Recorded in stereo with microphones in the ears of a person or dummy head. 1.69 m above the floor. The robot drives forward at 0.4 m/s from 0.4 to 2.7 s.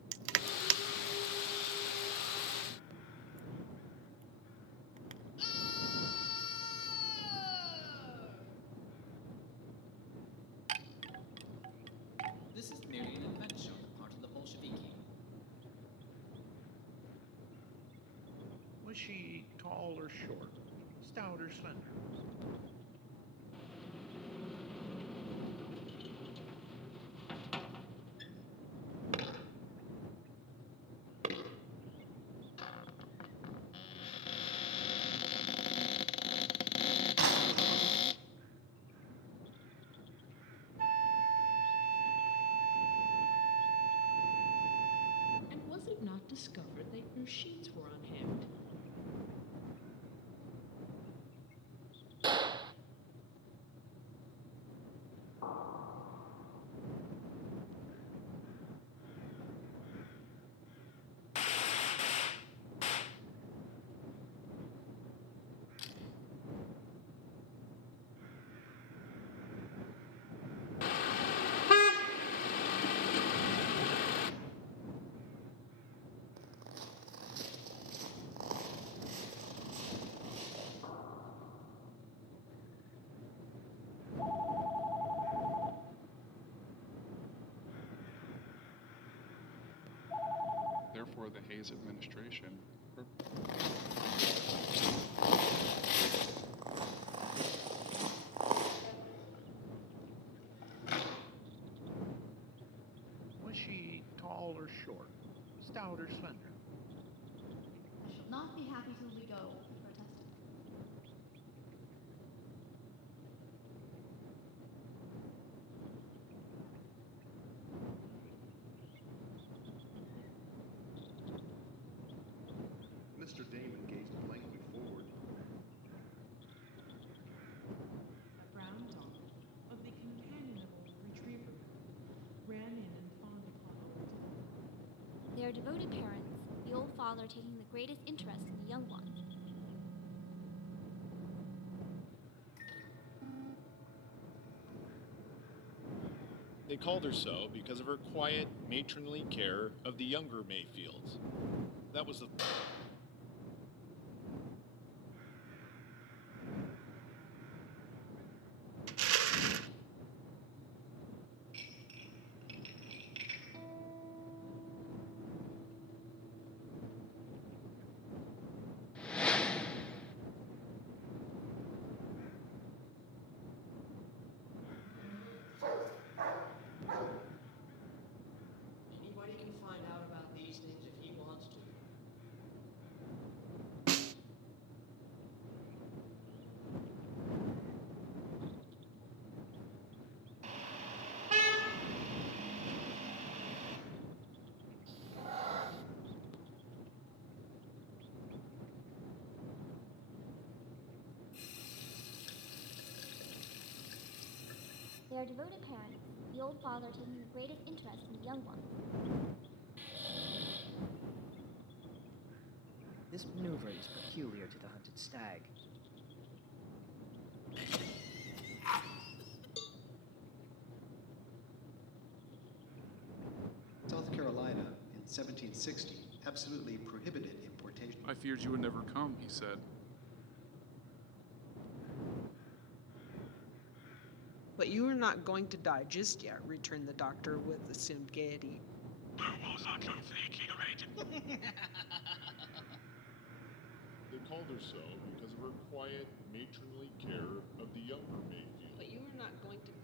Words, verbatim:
This is merely an invention on the part of the Bolsheviki. Was she tall or short? Stout or slender? Not discovered that your sheets were unhemmed. Therefore, the Hayes administration was she tall or short, stout or slender? I shall not be happy till we go, he protested. Mister Damon gazed blankly forward. A brown dog of the companionable retriever ran in and fawned upon old Tom. They are devoted parents, the old father taking the greatest interest in the young ones. They called her so because of her quiet, matronly care of the younger Mayfields. That was the... Anybody can find out about these things if he wants to. They are devoted parents, the old father taking the greatest interest in the young ones. This maneuver is peculiar to the hunted stag. South Carolina, in seventeen sixty, absolutely prohibited importation. I feared you would never come, he said. But you are not going to die just yet, returned the doctor with assumed gaiety. Almost on some flaking arrangement. They called her so because of her quiet, matronly care of the younger Mayfield. But you are not going to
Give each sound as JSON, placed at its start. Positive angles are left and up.
{"t": 0.1, "sound": "crushing", "side_deg": -70, "distance_m": 0.5}
{"t": 5.4, "sound": "a scream", "side_deg": 30, "distance_m": 4.0}
{"t": 10.7, "sound": "a chime", "side_deg": -35, "distance_m": 0.6}
{"t": 12.5, "sound": "a man speaking", "side_deg": 70, "distance_m": 3.5}
{"t": 18.8, "sound": "a man speaking", "side_deg": -45, "distance_m": 1.4}
{"t": 23.5, "sound": "a sliding door", "side_deg": 0, "distance_m": 1.3}
{"t": 29.1, "sound": "a clap", "side_deg": -35, "distance_m": 6.5}
{"t": 32.6, "sound": "a cupboard door", "side_deg": 30, "distance_m": 0.7}
{"t": 37.2, "sound": "a drawer", "side_deg": -65, "distance_m": 4.5}
{"t": 40.8, "sound": "a flute", "side_deg": -40, "distance_m": 0.9}
{"t": 45.5, "sound": "a woman speaking", "side_deg": 55, "distance_m": 2.0}
{"t": 52.2, "sound": "a gunshot", "side_deg": -25, "distance_m": 0.8}
{"t": 55.4, "sound": "an explosion", "side_deg": 70, "distance_m": 1.1}
{"t": 61.4, "sound": "a gunshot", "side_deg": 40, "distance_m": 0.6}
{"t": 65.8, "sound": "a camera shutter", "side_deg": 75, "distance_m": 4.5}
{"t": 70.8, "sound": "a car horn", "side_deg": 45, "distance_m": 2.0}
{"t": 76.4, "sound": "footsteps", "side_deg": -65, "distance_m": 4.5}
{"t": 80.8, "sound": "an explosion", "side_deg": 40, "distance_m": 3.5}
{"t": 84.0, "sound": "a phone ringing", "side_deg": 10, "distance_m": 3.0}
{"t": 90.9, "sound": "a man speaking", "side_deg": 0, "distance_m": 1.8}
{"t": 93.2, "sound": "footsteps", "side_deg": 60, "distance_m": 9.0}
{"t": 96.4, "sound": "footsteps", "side_deg": -20, "distance_m": 3.5}
{"t": 98.8, "sound": "a drawer", "side_deg": 55, "distance_m": 7.0}
{"t": 103.4, "sound": "a man speaking", "side_deg": -20, "distance_m": 1.3}
{"t": 108.0, "sound": "a woman speaking", "side_deg": 80, "distance_m": 3.0}
{"t": 123.2, "sound": "a man speaking", "side_deg": -45, "distance_m": 3.5}
{"t": 128.4, "sound": "a woman speaking", "side_deg": -75, "distance_m": 3.0}
{"t": 135.4, "sound": "a woman speaking", "side_deg": 60, "distance_m": 1.0}
{"t": 138.2, "sound": "typing on a keyboard", "side_deg": -55, "distance_m": 1.3}
{"t": 142.6, "sound": "a microwave", "side_deg": 50, "distance_m": 4.0}
{"t": 146.7, "sound": "a man speaking", "side_deg": 35, "distance_m": 0.7}
{"t": 152.4, "sound": "a gunshot", "side_deg": 75, "distance_m": 4.5}
{"t": 158.9, "sound": "crushing", "side_deg": -65, "distance_m": 0.6}
{"t": 161.5, "sound": "dishes clattering", "side_deg": -35, "distance_m": 7.5}
{"t": 163.5, "sound": "a guitar", "side_deg": -25, "distance_m": 4.0}
{"t": 168.9, "sound": "a whoosh", "side_deg": 5, "distance_m": 1.8}
{"t": 174.8, "sound": "a dog barking", "side_deg": -50, "distance_m": 6.0}
{"t": 178.9, "sound": "a man speaking", "side_deg": 85, "distance_m": 5.5}
{"t": 183.9, "sound": "a snare drum", "side_deg": -80, "distance_m": 0.6}
{"t": 190.4, "sound": "a car horn", "side_deg": -45, "distance_m": 6.5}
{"t": 194.9, "sound": "a cat meowing", "side_deg": -35, "distance_m": 1.8}
{"t": 201.3, "sound": "a running tap", "side_deg": 75, "distance_m": 3.0}
{"t": 205.1, "sound": "a woman speaking", "side_deg": -20, "distance_m": 2.5}
{"t": 209.8, "sound": "snoring", "side_deg": -10, "distance_m": 2.0}
{"t": 213.1, "sound": "a man speaking", "side_deg": -10, "distance_m": 0.6}
{"t": 217.6, "sound": "a cough", "side_deg": 85, "distance_m": 2.0}
{"t": 219.6, "sound": "a cowbell", "side_deg": 35, "distance_m": 0.8}
{"t": 223.9, "sound": "a man speaking", "side_deg": 65, "distance_m": 4.5}
{"t": 228.0, "sound": "a man speaking", "side_deg": -60, "distance_m": 0.6}
{"t": 234.6, "sound": "a woman speaking", "side_deg": 85, "distance_m": 0.8}
{"t": 239.2, "sound": "whispering", "side_deg": 80, "distance_m": 1.5}
{"t": 241.0, "sound": "laughter", "side_deg": 20, "distance_m": 2.5}
{"t": 244.1, "sound": "a man speaking", "side_deg": 25, "distance_m": 1.5}
{"t": 248.8, "sound": "a woman speaking", "side_deg": 30, "distance_m": 4.5}